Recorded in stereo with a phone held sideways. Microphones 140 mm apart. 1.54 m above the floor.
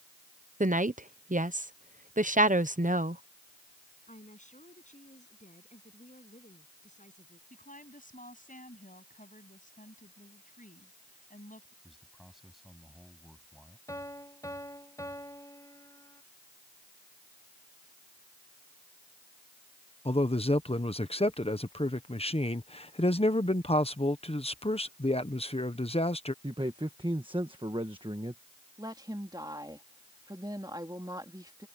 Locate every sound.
0.6 s a woman speaking: 70° right (ahead or behind)
4.1 s a woman speaking: 60° left (ahead or behind)
7.5 s a woman speaking: 75° left (ahead or behind)
11.8 s a man speaking: centre (ahead or behind)
13.9 s a piano: 25° left (ahead or behind)
20.1 s a man speaking: 45° left (ahead or behind)
26.4 s a man speaking: 40° right (ahead or behind)
28.8 s a woman speaking: 30° right (ahead or behind)